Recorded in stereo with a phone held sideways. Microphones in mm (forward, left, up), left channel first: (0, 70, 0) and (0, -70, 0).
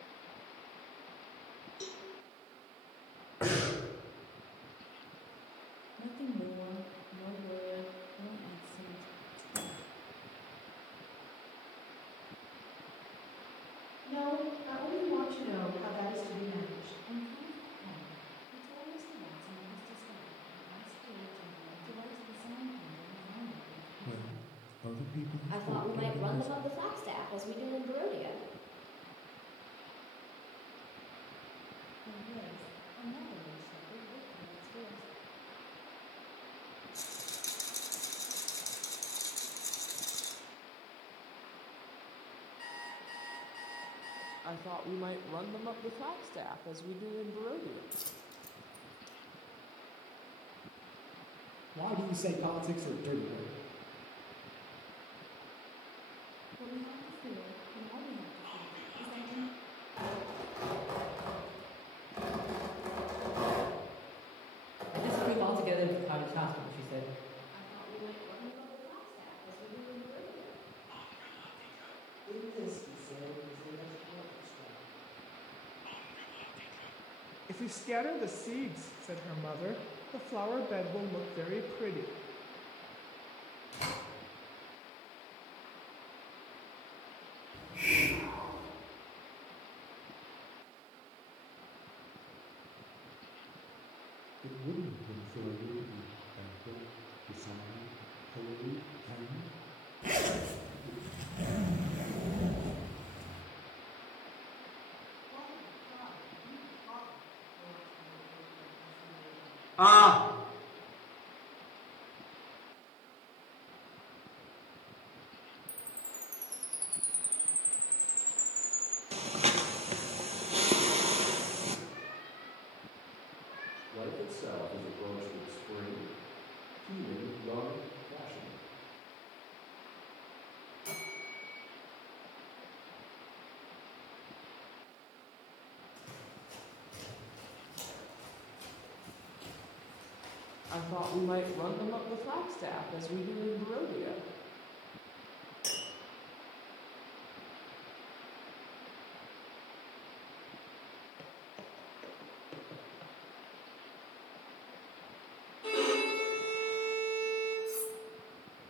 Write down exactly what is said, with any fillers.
Nothing more, no word, no accent. No, I only want to know how that is to be managed. And come home. It's always the Watson who has to start and ask the agent to write to the sound company and find it. Well, other people. I thought we might run them up the Flagstaff as we do in Barodia. There was another way shepherd looked at its voice. I thought we might run them up the Flagstaff as we do in Barodia. Why do you say politics are dirty work? What we have to feel, and all we have to feel, is that we... I disagree altogether with Cottage Hospital, she said. I thought we might run them up the Flagstaff as we do in Barodia. In this, he said, is the electrical orchestra. If we scatter the seeds, said her mother, the flower bed will look very pretty. It wouldn't have been fair to be Edward, Design, Hillary, Henry. Ah! Life itself is approached with spring, healing, love, passion. I thought we might run them up the Flagstaff as we do in Barodia.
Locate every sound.
1.8 s a cowbell: 55° left (ahead or behind), 1.7 m
3.4 s breathing: 15° left (ahead or behind), 2.5 m
6.0 s a woman speaking: 70° left (ahead or behind), 1.0 m
9.5 s a microwave: 15° right (ahead or behind), 0.5 m
14.1 s a woman speaking: 85° left, 4.5 m
17.1 s a woman speaking: 55° right (ahead or behind), 1.9 m
24.1 s a man speaking: 60° left (ahead or behind), 0.9 m
25.5 s a woman speaking: 50° right (ahead or behind), 1.4 m
32.0 s a woman speaking: 25° left (ahead or behind), 1.9 m
37.0 s a rattle: 25° left (ahead or behind), 0.8 m
42.6 s an alarm clock: 65° left (ahead or behind), 2.5 m
44.4 s a woman speaking: 30° right (ahead or behind), 0.6 m
47.9 s a dropped coin: 30° left (ahead or behind), 0.8 m
51.8 s a man speaking: 80° right, 1.2 m
56.6 s a woman speaking: 45° right (ahead or behind), 1.3 m
58.4 s whispering: 60° right (ahead or behind), 3 m
60.0 s tearing paper: 20° right (ahead or behind), 2.5 m
64.9 s a man speaking: 70° right (ahead or behind), 1.9 m
67.5 s a woman speaking: 40° left (ahead or behind), 4.5 m
70.9 s whispering: 15° left (ahead or behind), 4 m
72.3 s a woman speaking: 10° left (ahead or behind), 4 m
75.8 s whispering: 65° left (ahead or behind), 0.6 m
77.5 s a woman speaking: centre (ahead or behind), 0.6 m
83.7 s a door slam: 55° left (ahead or behind), 3.5 m
87.5 s a hiss: 5° right (ahead or behind), 2.5 m
94.4 s a man speaking: 50° right (ahead or behind), 0.9 m
100.0 s a zipper: 70° right (ahead or behind), 1.2 m
105.3 s a woman speaking: 35° left (ahead or behind), 3 m
109.8 s a scream: 15° left (ahead or behind), 0.9 m
115.7 s a chime: 30° right (ahead or behind), 0.5 m
119.1 s breathing: 50° right (ahead or behind), 0.7 m
121.9 s a cat meowing: 60° left (ahead or behind), 3 m
123.9 s a man speaking: 55° right (ahead or behind), 2.5 m
130.8 s a bell: 70° left (ahead or behind), 3.5 m
136.0 s running footsteps: 70° left (ahead or behind), 4.5 m; by 141.7 s 10° left (ahead or behind), 4 m
140.7 s a woman speaking: 25° left (ahead or behind), 1.7 m
145.6 s tapping: 80° left, 4.5 m
151.2 s footsteps: 15° right (ahead or behind), 1.4 m; by 153.1 s 5° left (ahead or behind), 1.8 m
155.6 s a violin: 40° left (ahead or behind), 3 m
157.7 s cutlery clinking: 25° right (ahead or behind), 1.8 m